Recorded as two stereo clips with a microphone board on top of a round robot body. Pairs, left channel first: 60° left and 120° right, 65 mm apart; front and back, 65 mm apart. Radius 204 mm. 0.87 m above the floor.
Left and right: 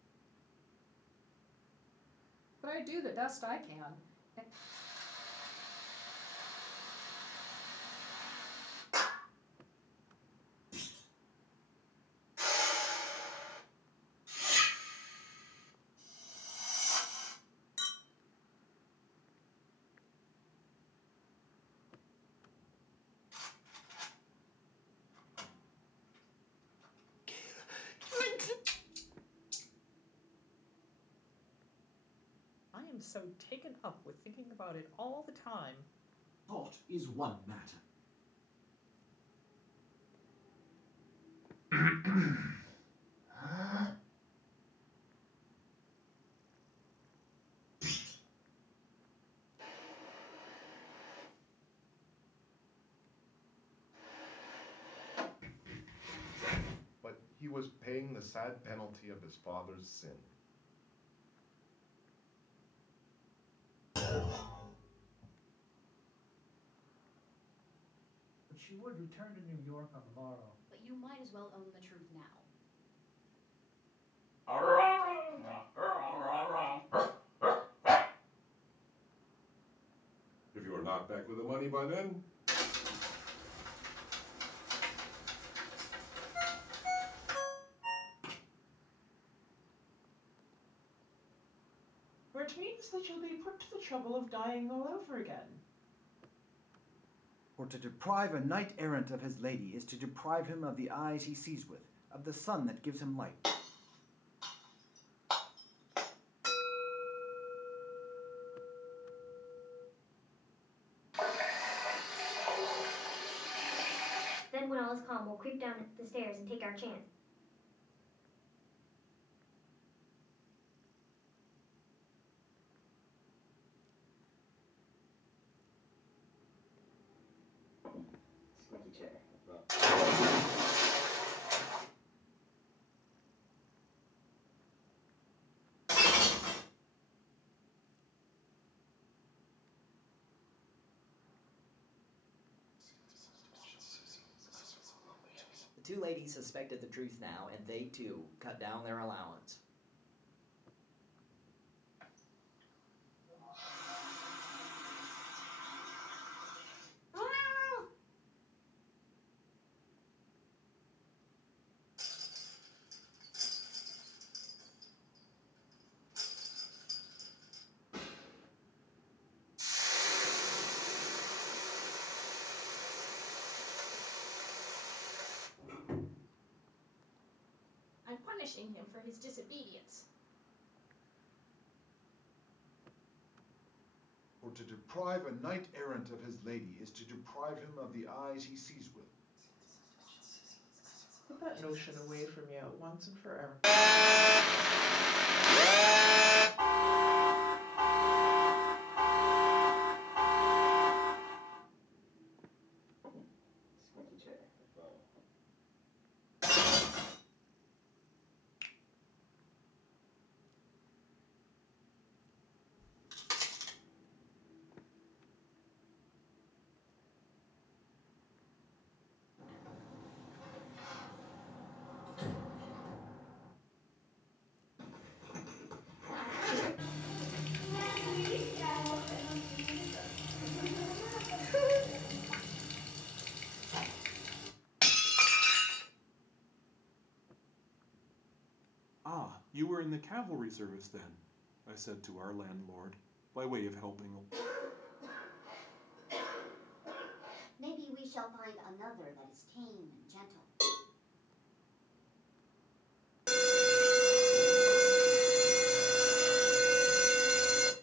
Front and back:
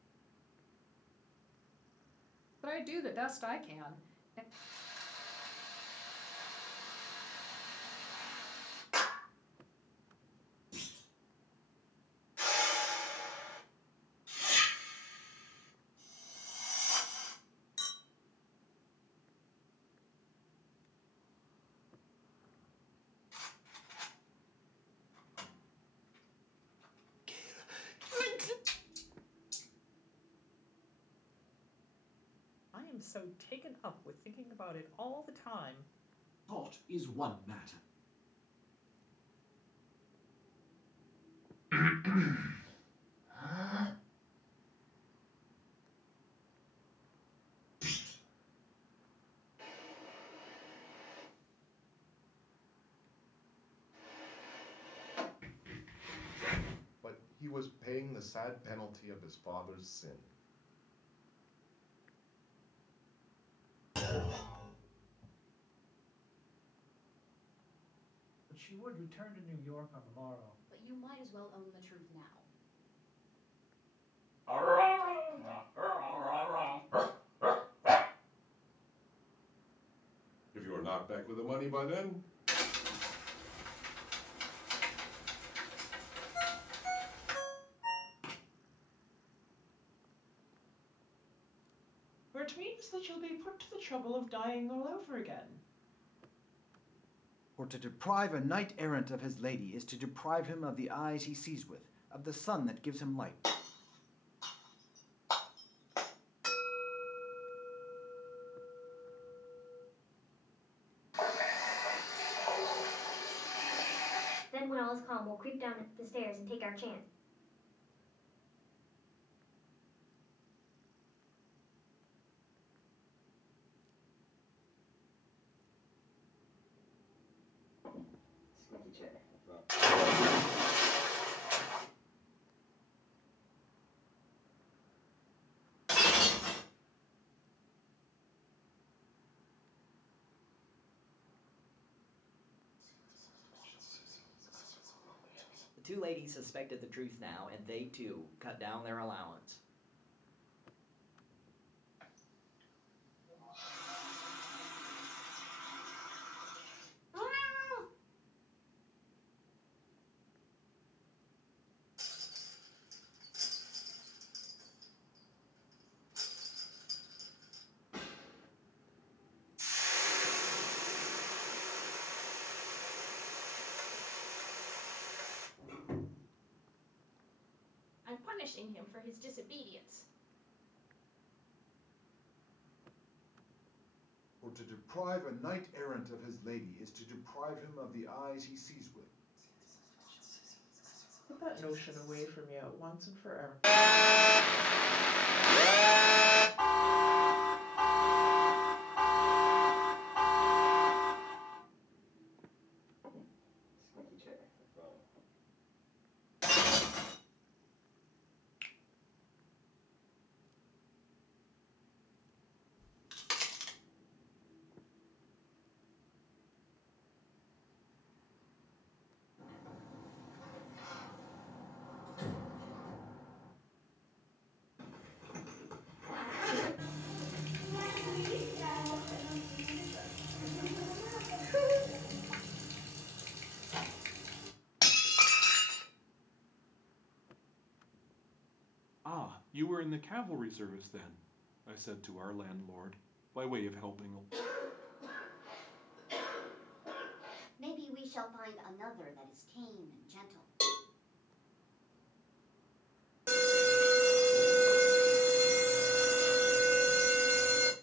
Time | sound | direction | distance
2.6 | a woman speaking | 105° right | 0.9 m
4.5 | sawing | 90° right | 2 m
8.9 | a clap | 100° right | 1.2 m
10.7 | a clunk | 170° right | 0.5 m
12.4 | a whoosh | 65° right | 0.9 m
17.8 | a clink | 15° left | 0.9 m
23.3 | a rattle | 55° right | 1.2 m
27.3 | a sneeze | 120° left | 0.6 m
28.6 | a splash | 5° right | 1.2 m
32.7 | a woman speaking | 40° left | 0.6 m
36.5 | a man speaking | 75° right | 2.5 m
41.7 | breathing | 115° right | 1.3 m
47.8 | a clunk | 70° right | 2 m
49.6 | a drawer | 110° right | 1.3 m
55.4 | a crack | 120° right | 1.2 m
57.0 | a man speaking | straight ahead | 0.8 m
64.0 | a clunk | 90° left | 0.6 m
68.5 | a man speaking | 80° right | 2 m
70.7 | a woman speaking | 20° right | 1.5 m
74.5 | a dog barking | 130° left | 0.7 m
80.5 | a man speaking | 85° right | 1.4 m
82.5 | a crack | 105° right | 1.9 m
86.3 | a ringtone | 45° right | 0.9 m
88.2 | writing | 80° right | 1.0 m
92.3 | a woman speaking | 90° right | 1.6 m
97.6 | a man speaking | 70° right | 0.6 m
103.4 | hammering | 35° right | 0.6 m
106.4 | a bell | 80° right | 2 m
111.1 | a running tap | 35° right | 0.5 m
114.5 | a woman speaking | 50° right | 1.8 m
127.8 | a squeak | 25° right | 0.6 m
129.7 | a splash | 115° right | 1.8 m
135.9 | breaking glass | 90° right | 1.4 m
142.8 | whispering | 40° right | 1.0 m
145.8 | a man speaking | 130° right | 0.8 m
152.0 | a running tap | 80° right | 2 m
157.1 | a cat meowing | 110° left | 0.6 m
162.0 | a rattle | 145° right | 0.9 m
167.9 | a gunshot | 105° right | 0.6 m
169.6 | frying | 135° right | 0.7 m
175.6 | a squeak | 50° right | 1.1 m
178.1 | a woman speaking | 120° right | 1.4 m
184.4 | a man speaking | 20° right | 1.3 m
189.4 | whispering | 45° right | 1.7 m
191.3 | a woman speaking | 55° right | 1.4 m
193.6 | a phone buzzing | 50° right | 0.9 m
196.6 | a buzzer | 65° right | 2 m
203.0 | a squeak | 115° right | 1.2 m
206.4 | breaking glass | 80° right | 1.9 m
208.6 | a finger snap | 65° left | 0.7 m
212.8 | a crack | 95° right | 1.4 m
219.4 | a sliding door | 40° right | 1.3 m
224.8 | a zipper | 130° right | 1.7 m
226.8 | a running tap | 130° left | 0.6 m
233.5 | a microwave | 110° right | 1.0 m
234.8 | dishes clattering | 15° right | 0.5 m
239.1 | a man speaking | 125° right | 0.7 m
244.3 | a cough | 75° right | 1.5 m
247.6 | a woman speaking | 105° right | 2.0 m
250.6 | a cowbell | 70° right | 2.5 m
253.3 | an alarm | straight behind | 0.9 m